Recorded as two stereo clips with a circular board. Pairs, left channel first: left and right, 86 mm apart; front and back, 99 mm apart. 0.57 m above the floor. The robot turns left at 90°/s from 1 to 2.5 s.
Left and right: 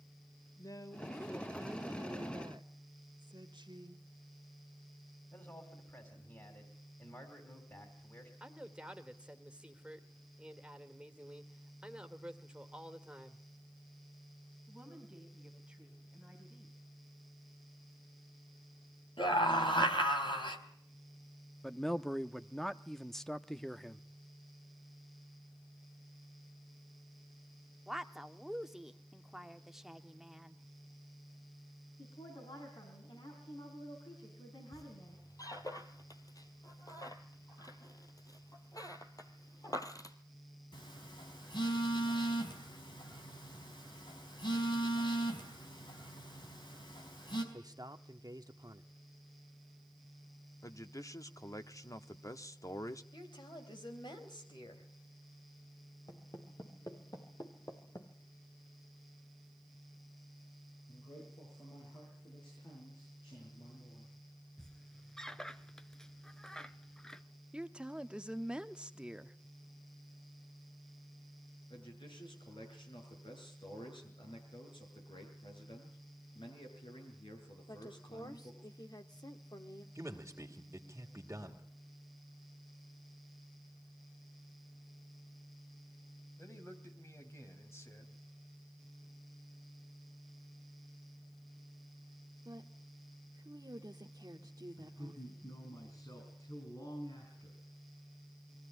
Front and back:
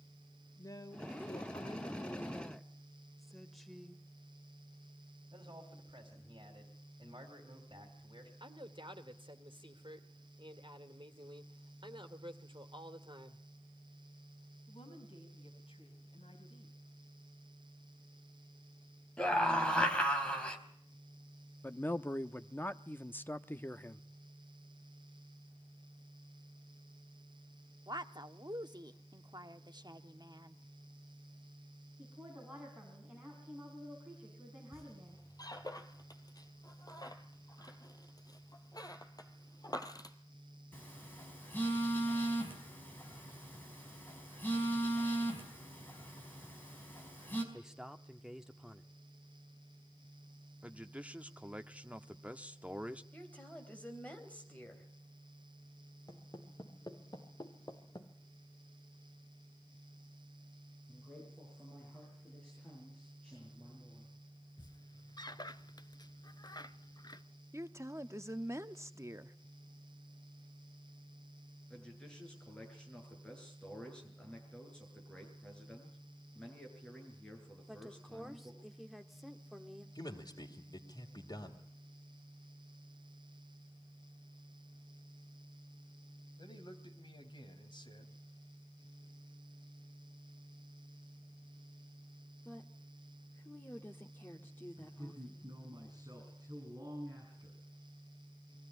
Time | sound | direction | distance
0.6 | a woman speaking | 45° left | 1.9 m
5.3 | a man speaking | 145° left | 3 m
8.4 | a man speaking | 165° right | 1.8 m
14.7 | a woman speaking | 10° right | 3.5 m
19.2 | a scream | 80° left | 3.5 m
21.6 | a man speaking | 15° left | 0.6 m
27.9 | a woman speaking | 175° right | 1.1 m
32.0 | a woman speaking | 105° left | 5 m
34.7 | a squeak | 45° left | 1.7 m
40.7 | a phone buzzing | 70° left | 4.5 m
47.5 | a man speaking | 100° right | 0.9 m
50.6 | a man speaking | 110° left | 0.9 m
53.1 | a woman speaking | 75° left | 3.5 m
56.1 | footsteps | 50° left | 4.5 m
60.9 | a man speaking | 80° left | 10 m
64.6 | a squeak | 10° left | 0.7 m
67.5 | a woman speaking | 160° right | 0.7 m
71.7 | a man speaking | 80° left | 8 m
77.7 | a woman speaking | 95° left | 1.6 m
80.0 | a man speaking | 30° right | 2.5 m
86.4 | a man speaking | 35° left | 3 m
92.5 | a woman speaking | 65° right | 1.2 m
94.8 | a man speaking | 135° left | 6.5 m